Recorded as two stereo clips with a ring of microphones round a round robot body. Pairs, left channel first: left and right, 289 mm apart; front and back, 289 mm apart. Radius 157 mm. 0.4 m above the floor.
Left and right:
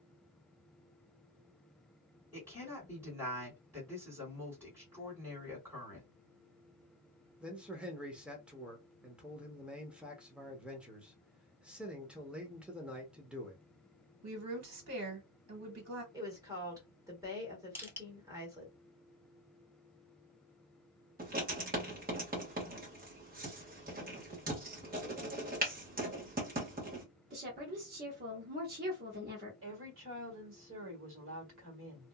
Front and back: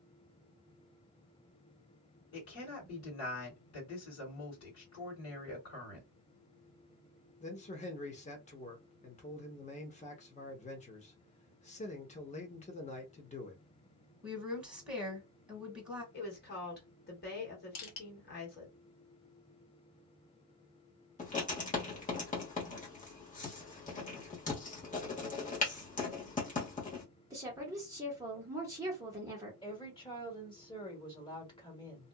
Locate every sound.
2.3 s a woman speaking: 10° right, 2.0 m
7.4 s a man speaking: 10° right, 0.8 m
14.2 s a woman speaking: 95° right, 1.5 m
16.1 s a woman speaking: 20° right, 1.6 m
17.8 s crushing: 5° right, 1.5 m
21.2 s writing: 50° right, 1.4 m
27.3 s a woman speaking: 110° right, 1.1 m
29.6 s a woman speaking: 70° right, 1.8 m